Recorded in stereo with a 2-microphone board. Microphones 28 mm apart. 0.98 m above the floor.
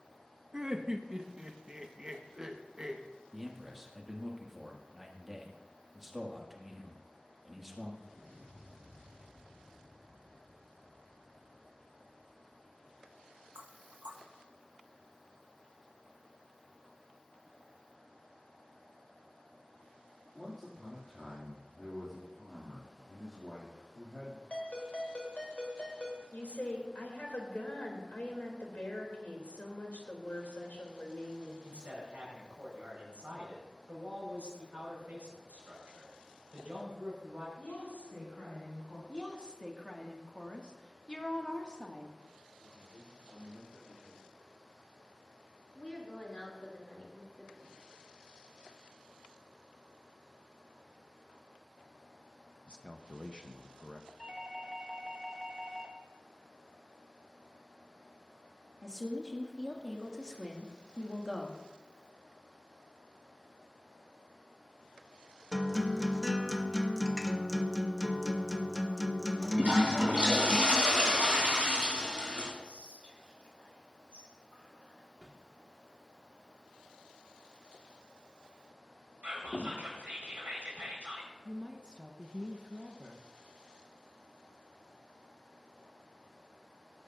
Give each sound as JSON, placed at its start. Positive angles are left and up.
{"t": 0.5, "sound": "laughter", "side_deg": -25, "distance_m": 1.3}
{"t": 3.3, "sound": "a man speaking", "side_deg": -10, "distance_m": 2.0}
{"t": 8.0, "sound": "an explosion", "side_deg": -5, "distance_m": 4.5}
{"t": 13.6, "sound": "knocking", "side_deg": -60, "distance_m": 1.0}
{"t": 20.3, "sound": "a man speaking", "side_deg": 5, "distance_m": 2.5}
{"t": 24.5, "sound": "a ringtone", "side_deg": 55, "distance_m": 3.5}
{"t": 26.3, "sound": "a woman speaking", "side_deg": 70, "distance_m": 3.0}
{"t": 31.6, "sound": "a man speaking", "side_deg": -65, "distance_m": 5.0}
{"t": 37.6, "sound": "a woman speaking", "side_deg": 75, "distance_m": 7.0}
{"t": 39.1, "sound": "a woman speaking", "side_deg": 35, "distance_m": 1.9}
{"t": 42.6, "sound": "a man speaking", "side_deg": -60, "distance_m": 4.0}
{"t": 45.8, "sound": "a woman speaking", "side_deg": 45, "distance_m": 3.0}
{"t": 52.7, "sound": "a man speaking", "side_deg": 30, "distance_m": 0.9}
{"t": 54.2, "sound": "a doorbell", "side_deg": -15, "distance_m": 1.8}
{"t": 58.8, "sound": "a woman speaking", "side_deg": 20, "distance_m": 2.0}
{"t": 65.5, "sound": "a guitar", "side_deg": 10, "distance_m": 1.1}
{"t": 69.6, "sound": "a toilet flushing", "side_deg": -40, "distance_m": 4.0}
{"t": 72.6, "sound": "whispering", "side_deg": 40, "distance_m": 5.5}
{"t": 75.2, "sound": "a whoosh", "side_deg": -10, "distance_m": 1.8}
{"t": 79.2, "sound": "whispering", "side_deg": -65, "distance_m": 4.5}
{"t": 81.5, "sound": "a woman speaking", "side_deg": -30, "distance_m": 1.0}